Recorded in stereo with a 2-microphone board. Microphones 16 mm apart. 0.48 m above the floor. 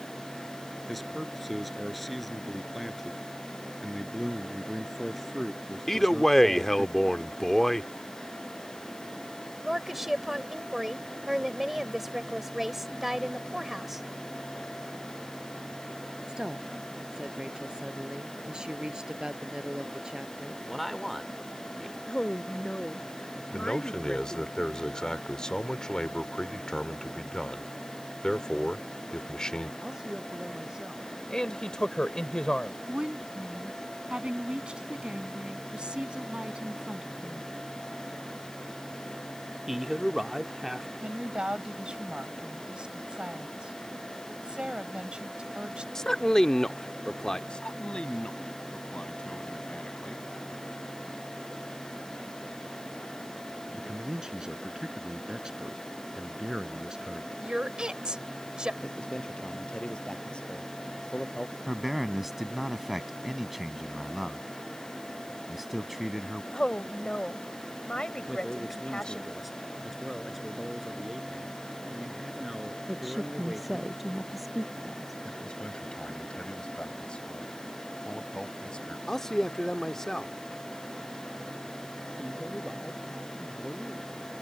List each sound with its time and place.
0.9 s a man speaking: 5° left (ahead or behind)
5.9 s a man speaking: 20° left (ahead or behind)
9.6 s a woman speaking: 15° right (ahead or behind)
16.3 s a woman speaking: 45° right (ahead or behind)
20.7 s a man speaking: centre (ahead or behind)
22.1 s a woman speaking: 50° left (ahead or behind)
23.5 s a man speaking: 45° left (ahead or behind)
29.8 s a man speaking: 35° right (ahead or behind)
31.3 s a man speaking: 45° left (ahead or behind)
32.9 s a woman speaking: 65° right (ahead or behind)
39.7 s a man speaking: 15° right (ahead or behind)
41.0 s a woman speaking: 65° right (ahead or behind)
46.0 s a man speaking: 35° left (ahead or behind)
47.5 s a man speaking: 65° left (ahead or behind)
53.7 s a man speaking: 40° right (ahead or behind)
57.4 s a woman speaking: 55° right (ahead or behind)
58.8 s a man speaking: 75° left (ahead or behind)
61.7 s a man speaking: 10° right (ahead or behind)
66.5 s a woman speaking: 60° left (ahead or behind)
68.3 s a man speaking: 5° right (ahead or behind)
72.9 s a woman speaking: 5° right (ahead or behind)
75.2 s a man speaking: 65° left (ahead or behind)
79.1 s a man speaking: 30° left (ahead or behind)
82.2 s a man speaking: 25° left (ahead or behind)